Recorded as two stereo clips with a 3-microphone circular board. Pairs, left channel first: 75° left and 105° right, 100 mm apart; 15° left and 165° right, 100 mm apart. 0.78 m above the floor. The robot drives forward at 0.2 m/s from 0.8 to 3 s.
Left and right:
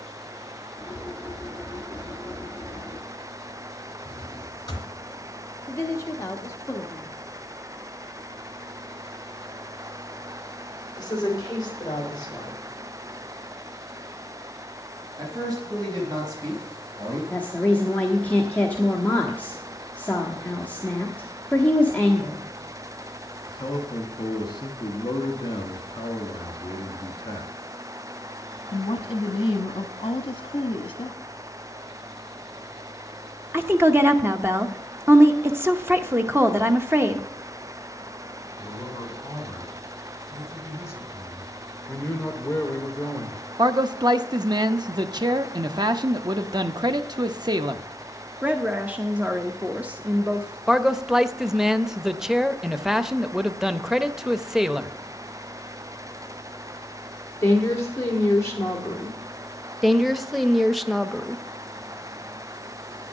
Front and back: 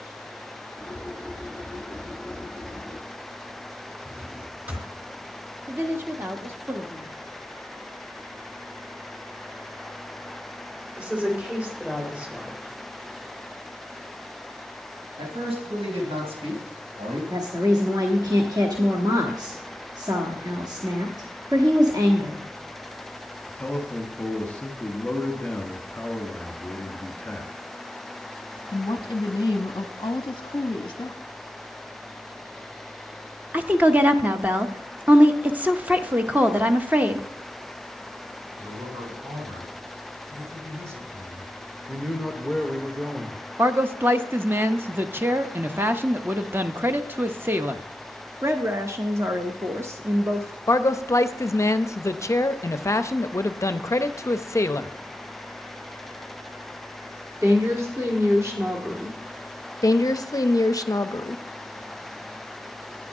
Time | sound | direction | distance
4.0 | a drawer | 120° left | 3 m
5.7 | a woman speaking | 130° left | 1.1 m
11.0 | a woman speaking | 120° left | 3 m
15.2 | a man speaking | 150° right | 4 m
17.3 | a woman speaking | 145° left | 1.1 m
23.5 | a man speaking | 90° left | 1.6 m
28.7 | a woman speaking | 65° left | 0.8 m
33.5 | a woman speaking | 120° right | 0.7 m
38.6 | a man speaking | 135° left | 4 m
41.9 | a man speaking | 110° left | 0.9 m
43.6 | a man speaking | 110° right | 0.6 m
48.4 | a woman speaking | 160° right | 0.6 m
50.7 | a man speaking | 20° right | 0.5 m
57.4 | a woman speaking | 135° left | 2 m
59.8 | a woman speaking | 15° right | 0.5 m